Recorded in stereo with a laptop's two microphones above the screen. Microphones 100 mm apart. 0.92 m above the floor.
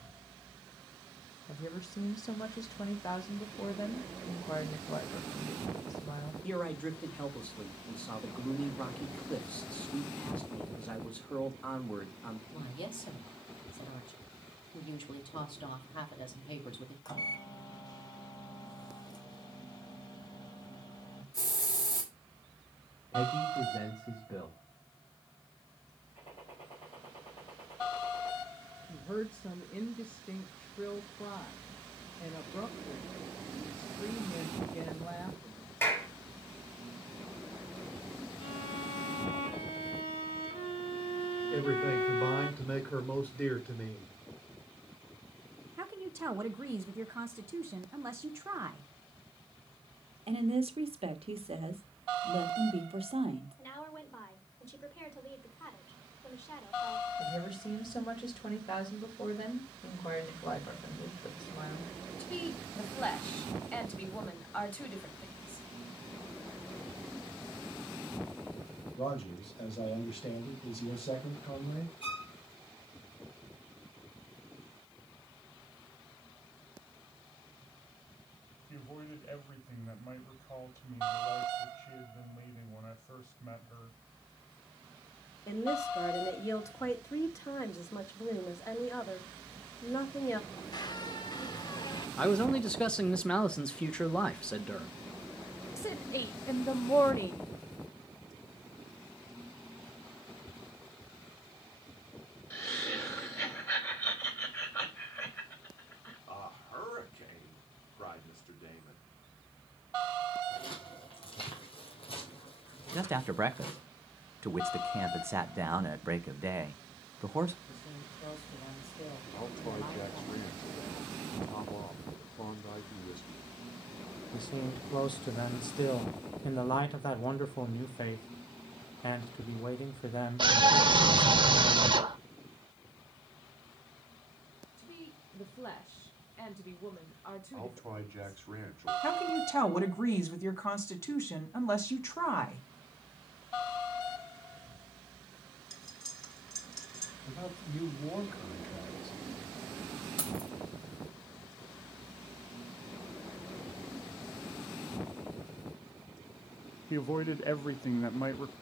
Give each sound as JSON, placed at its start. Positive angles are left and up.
{"t": 1.5, "sound": "a woman speaking", "side_deg": 35, "distance_m": 1.0}
{"t": 6.4, "sound": "a man speaking", "side_deg": 15, "distance_m": 1.2}
{"t": 12.5, "sound": "a woman speaking", "side_deg": 60, "distance_m": 1.6}
{"t": 17.1, "sound": "a microwave", "side_deg": 45, "distance_m": 0.9}
{"t": 21.3, "sound": "a hiss", "side_deg": 35, "distance_m": 2.5}
{"t": 23.1, "sound": "a man speaking", "side_deg": 40, "distance_m": 1.3}
{"t": 26.1, "sound": "a gunshot", "side_deg": 85, "distance_m": 4.0}
{"t": 28.9, "sound": "a woman speaking", "side_deg": 10, "distance_m": 1.1}
{"t": 35.8, "sound": "a clap", "side_deg": 25, "distance_m": 4.5}
{"t": 38.4, "sound": "a violin", "side_deg": 75, "distance_m": 2.0}
{"t": 41.5, "sound": "a man speaking", "side_deg": 15, "distance_m": 2.0}
{"t": 45.8, "sound": "a woman speaking", "side_deg": -25, "distance_m": 0.7}
{"t": 50.3, "sound": "a woman speaking", "side_deg": -80, "distance_m": 1.2}
{"t": 53.6, "sound": "a woman speaking", "side_deg": 25, "distance_m": 2.5}
{"t": 57.2, "sound": "a woman speaking", "side_deg": 55, "distance_m": 3.5}
{"t": 62.2, "sound": "a woman speaking", "side_deg": 15, "distance_m": 2.5}
{"t": 69.0, "sound": "a man speaking", "side_deg": 70, "distance_m": 4.0}
{"t": 72.0, "sound": "a violin", "side_deg": 65, "distance_m": 5.0}
{"t": 78.7, "sound": "a man speaking", "side_deg": 35, "distance_m": 4.5}
{"t": 85.5, "sound": "a woman speaking", "side_deg": 30, "distance_m": 1.7}
{"t": 90.5, "sound": "a squeak", "side_deg": 45, "distance_m": 0.7}
{"t": 92.2, "sound": "a man speaking", "side_deg": 10, "distance_m": 0.8}
{"t": 95.8, "sound": "a woman speaking", "side_deg": 30, "distance_m": 1.2}
{"t": 102.5, "sound": "laughter", "side_deg": 30, "distance_m": 3.5}
{"t": 106.3, "sound": "a man speaking", "side_deg": 70, "distance_m": 2.5}
{"t": 110.5, "sound": "footsteps", "side_deg": 60, "distance_m": 3.0}
{"t": 112.9, "sound": "a man speaking", "side_deg": -25, "distance_m": 0.6}
{"t": 117.7, "sound": "a man speaking", "side_deg": 75, "distance_m": 3.5}
{"t": 119.3, "sound": "a man speaking", "side_deg": 50, "distance_m": 1.1}
{"t": 124.3, "sound": "a man speaking", "side_deg": 50, "distance_m": 0.9}
{"t": 130.4, "sound": "a scream", "side_deg": -55, "distance_m": 1.1}
{"t": 134.8, "sound": "a woman speaking", "side_deg": 25, "distance_m": 1.2}
{"t": 137.5, "sound": "a man speaking", "side_deg": -25, "distance_m": 1.4}
{"t": 139.0, "sound": "a woman speaking", "side_deg": 30, "distance_m": 1.2}
{"t": 145.7, "sound": "cutlery clinking", "side_deg": 5, "distance_m": 1.5}
{"t": 147.2, "sound": "a man speaking", "side_deg": 15, "distance_m": 2.5}
{"t": 150.2, "sound": "keys jangling", "side_deg": 55, "distance_m": 2.0}
{"t": 156.9, "sound": "a man speaking", "side_deg": 40, "distance_m": 0.6}